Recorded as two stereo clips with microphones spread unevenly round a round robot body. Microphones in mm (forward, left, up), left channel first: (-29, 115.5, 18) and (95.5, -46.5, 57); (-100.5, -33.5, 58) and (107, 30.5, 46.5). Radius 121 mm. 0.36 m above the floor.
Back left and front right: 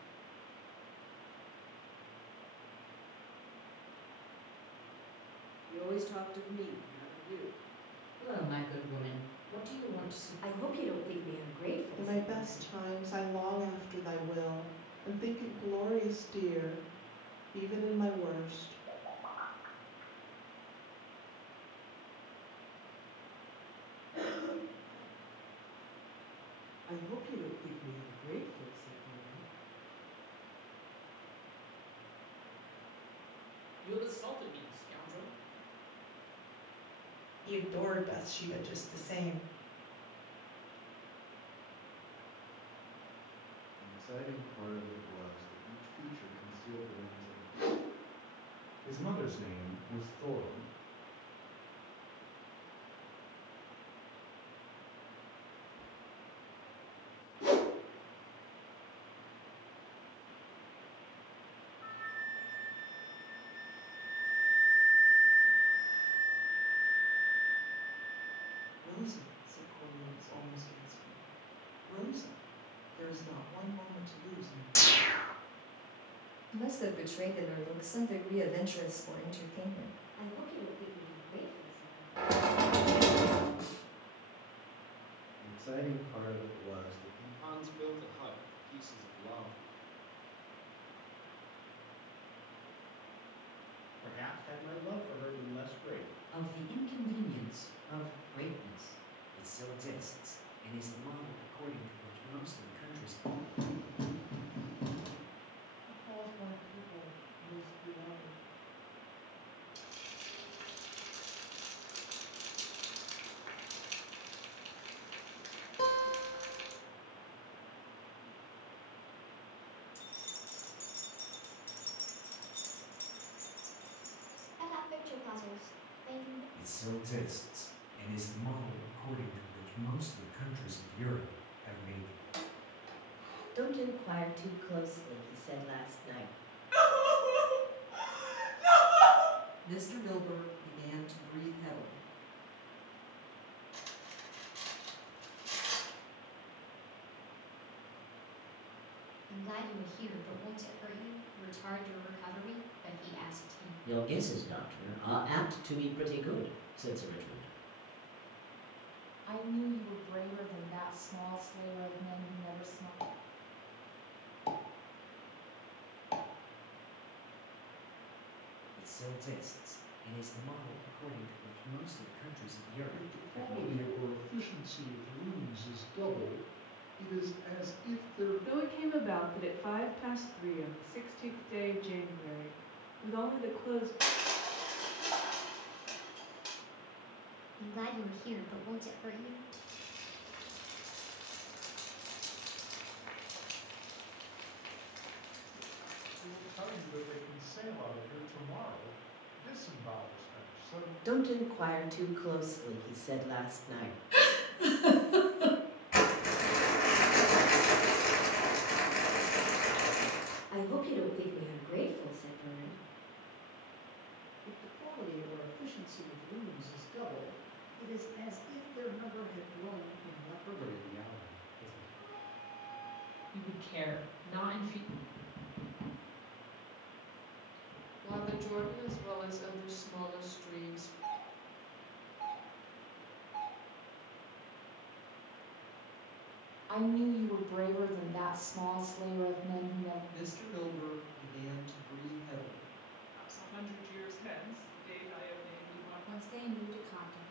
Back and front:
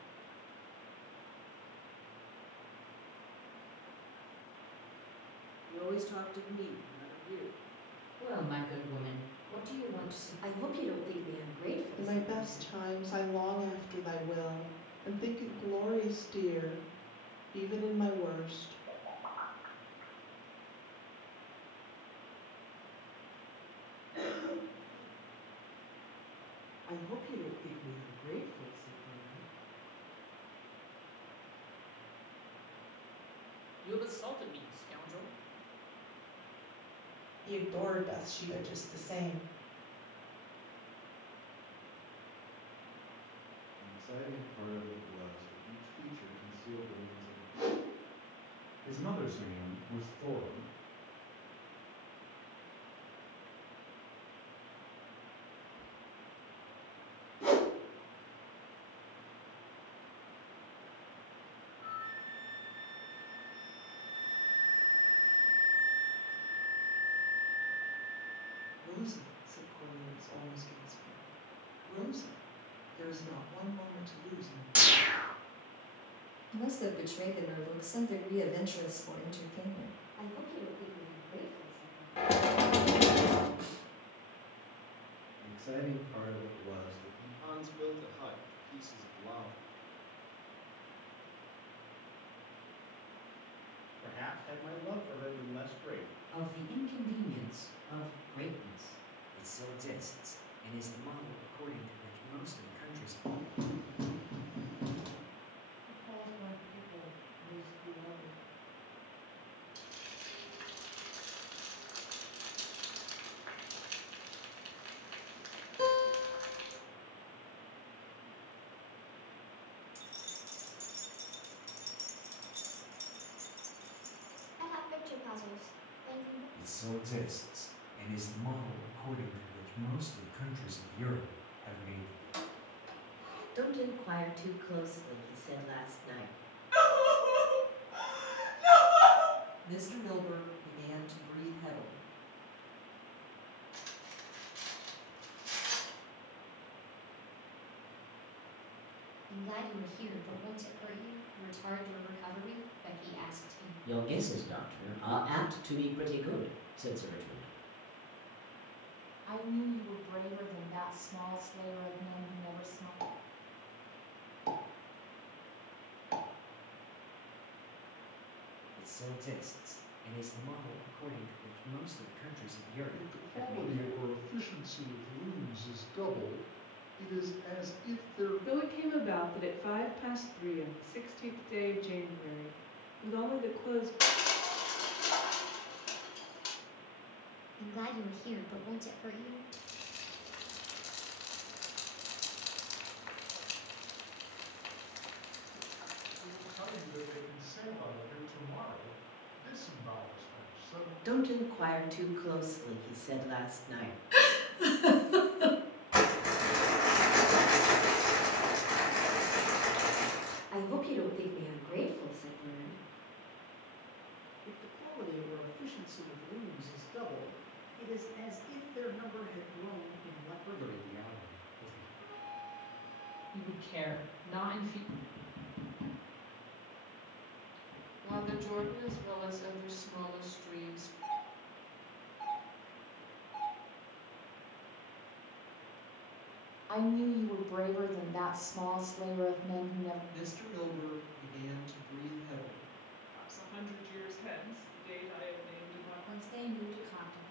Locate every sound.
5.7 s a woman speaking: 15° left, 0.9 m
8.2 s a woman speaking: 105° left, 2.0 m
10.4 s a woman speaking: 70° left, 1.1 m
11.9 s a woman speaking: 140° right, 0.8 m
18.9 s a pop: straight ahead, 2 m
24.1 s a cough: 25° left, 2 m
26.9 s a woman speaking: 90° right, 1.3 m
33.8 s a man speaking: 60° right, 0.9 m
37.5 s a woman speaking: 85° left, 2 m
43.8 s a man speaking: 65° left, 0.9 m
47.5 s a whoosh: 90° left, 1.6 m
48.9 s a man speaking: 5° right, 1.5 m
55.8 s whispering: 95° left, 1.2 m
57.4 s a whoosh: 115° left, 1.3 m
61.8 s a flute: 150° right, 1.4 m
68.8 s a woman speaking: 110° left, 1.4 m
74.8 s a whoosh: 90° left, 0.7 m
76.5 s a woman speaking: 165° left, 1.1 m
80.2 s a woman speaking: 80° left, 1.6 m
82.2 s knocking: 130° right, 0.5 m
83.6 s a snare drum: 60° left, 0.7 m
85.4 s a man speaking: 35° left, 2.0 m
87.4 s a man speaking: 10° left, 0.8 m
94.0 s a man speaking: 90° left, 1.4 m
96.3 s a woman speaking: 70° left, 1.7 m
99.3 s a man speaking: 55° left, 0.9 m
103.2 s knocking: 75° left, 0.8 m
105.9 s a woman speaking: 60° left, 1.9 m
109.8 s frying: 5° left, 0.7 m
115.8 s a guitar: 65° left, 0.9 m
120.0 s keys jangling: 80° left, 0.6 m
124.6 s a woman speaking: 5° left, 1.4 m
126.5 s a man speaking: 90° left, 2.0 m
132.2 s keys jangling: 10° right, 1.4 m
133.6 s a woman speaking: 5° left, 1.3 m
136.7 s a scream: 50° left, 1.2 m
139.7 s a woman speaking: 30° right, 1.1 m
143.7 s cutlery clinking: 10° left, 0.9 m
149.3 s a woman speaking: 55° left, 1.5 m
153.8 s a man speaking: 10° right, 1.9 m
159.3 s a woman speaking: 5° right, 1.5 m
163.0 s a pop: 65° left, 0.8 m
168.8 s a man speaking: 100° left, 1.5 m
172.9 s a man speaking: 105° right, 0.9 m
178.4 s a woman speaking: 170° right, 1.0 m
184.0 s crushing: 140° right, 0.6 m
187.6 s a woman speaking: 130° left, 0.9 m
189.5 s frying: 145° right, 0.7 m
196.2 s a man speaking: 30° left, 1.6 m
201.1 s a woman speaking: 25° left, 1.0 m
204.1 s a giggle: 150° left, 0.9 m
205.9 s crumpling: 85° left, 1.7 m
210.5 s a woman speaking: 100° left, 1.4 m
214.4 s a man speaking: 70° right, 1.2 m
220.4 s a man speaking: 55° left, 2 m
222.0 s a flute: 10° left, 1.7 m
223.3 s a woman speaking: 95° left, 1.7 m
224.9 s tapping: 10° right, 1.4 m
228.0 s a woman speaking: 45° left, 1.3 m
231.0 s a doorbell: 65° right, 1.4 m
236.7 s a woman speaking: 100° right, 0.8 m
240.1 s a woman speaking: 55° left, 1.9 m
243.1 s a woman speaking: 115° left, 1.7 m
246.1 s a woman speaking: 15° right, 1.8 m